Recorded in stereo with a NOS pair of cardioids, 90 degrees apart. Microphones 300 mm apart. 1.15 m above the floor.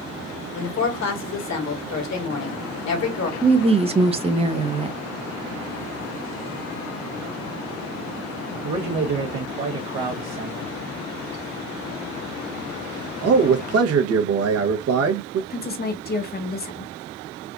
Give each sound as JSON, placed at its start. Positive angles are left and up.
{"t": 0.5, "sound": "a woman speaking", "azimuth_deg": 60, "distance_m": 1.7}
{"t": 3.4, "sound": "a woman speaking", "azimuth_deg": -20, "distance_m": 0.7}
{"t": 8.6, "sound": "a man speaking", "azimuth_deg": -60, "distance_m": 1.1}
{"t": 13.2, "sound": "a man speaking", "azimuth_deg": -50, "distance_m": 0.8}
{"t": 15.5, "sound": "a woman speaking", "azimuth_deg": 30, "distance_m": 0.9}